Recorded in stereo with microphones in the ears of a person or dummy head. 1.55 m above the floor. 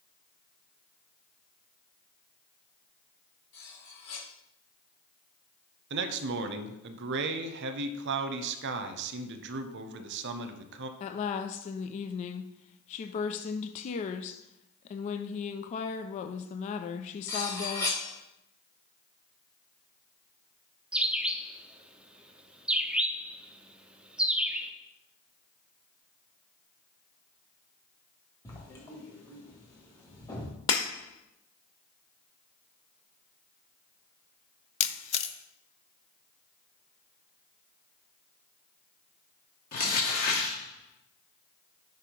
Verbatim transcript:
The next morning, a gray, heavy, cloudy sky seemed to droop over the summit of the cone. At last, in the evening, she burst into tears, and when he inquired what was the matter, she sobbed out,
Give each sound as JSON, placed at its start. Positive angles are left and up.
{"t": 3.5, "sound": "cutlery clinking", "side_deg": 70, "distance_m": 2.5}
{"t": 5.9, "sound": "a man speaking", "side_deg": -65, "distance_m": 0.8}
{"t": 11.0, "sound": "a woman speaking", "side_deg": 45, "distance_m": 0.5}
{"t": 17.3, "sound": "cutlery clinking", "side_deg": 25, "distance_m": 1.7}
{"t": 20.9, "sound": "a bird", "side_deg": -5, "distance_m": 0.7}
{"t": 28.4, "sound": "writing", "side_deg": 20, "distance_m": 2.0}
{"t": 30.7, "sound": "breaking glass", "side_deg": 25, "distance_m": 1.8}
{"t": 34.8, "sound": "a camera shutter", "side_deg": 40, "distance_m": 0.6}
{"t": 39.7, "sound": "crumpling", "side_deg": 50, "distance_m": 2.0}